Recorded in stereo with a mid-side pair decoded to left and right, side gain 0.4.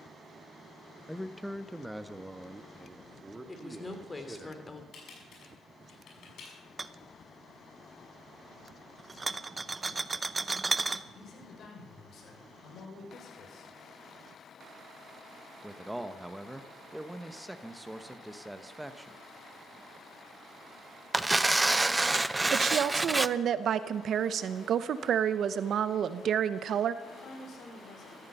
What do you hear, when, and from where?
1.1 s a man speaking: 5° left, 0.9 m; by 4.5 s 30° right, 3 m
3.5 s a woman speaking: 20° left, 3 m
4.9 s typing on a keyboard: 65° left, 6 m
6.8 s a rattle: 30° right, 0.6 m
11.1 s a man speaking: 60° left, 6.5 m
15.6 s a man speaking: 10° right, 1.3 m
21.1 s tearing paper: 20° right, 0.5 m
22.5 s a woman speaking: 65° right, 0.8 m
27.0 s a woman speaking: 65° left, 4.5 m